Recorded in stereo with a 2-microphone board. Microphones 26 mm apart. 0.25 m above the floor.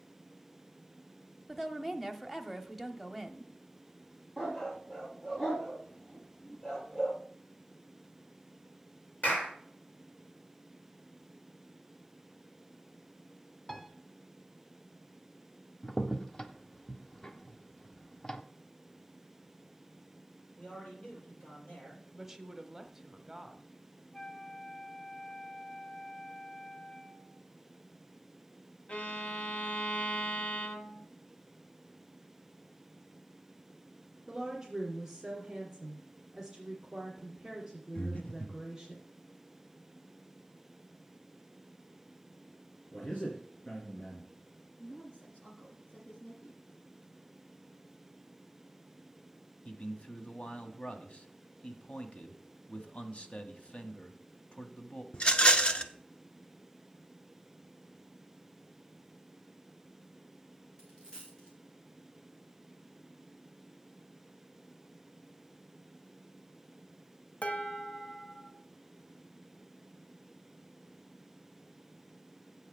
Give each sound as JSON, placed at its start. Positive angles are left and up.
{"t": 1.5, "sound": "a woman speaking", "side_deg": 0, "distance_m": 1.0}
{"t": 4.4, "sound": "a dog barking", "side_deg": 20, "distance_m": 3.5}
{"t": 9.2, "sound": "a clap", "side_deg": 70, "distance_m": 5.0}
{"t": 13.7, "sound": "a piano", "side_deg": 20, "distance_m": 1.6}
{"t": 15.8, "sound": "a crack", "side_deg": 25, "distance_m": 0.8}
{"t": 20.6, "sound": "a man speaking", "side_deg": 60, "distance_m": 7.5}
{"t": 22.1, "sound": "a woman speaking", "side_deg": -15, "distance_m": 1.1}
{"t": 24.1, "sound": "a flute", "side_deg": 60, "distance_m": 2.5}
{"t": 28.9, "sound": "a violin", "side_deg": 50, "distance_m": 0.9}
{"t": 34.3, "sound": "a woman speaking", "side_deg": -5, "distance_m": 3.0}
{"t": 38.0, "sound": "breathing", "side_deg": 60, "distance_m": 1.2}
{"t": 42.9, "sound": "a man speaking", "side_deg": 50, "distance_m": 3.0}
{"t": 44.8, "sound": "a woman speaking", "side_deg": 50, "distance_m": 6.0}
{"t": 49.6, "sound": "a man speaking", "side_deg": 45, "distance_m": 1.4}
{"t": 55.1, "sound": "a rattle", "side_deg": 40, "distance_m": 0.8}
{"t": 60.8, "sound": "a dropped coin", "side_deg": 25, "distance_m": 3.0}
{"t": 67.4, "sound": "dishes clattering", "side_deg": 55, "distance_m": 1.3}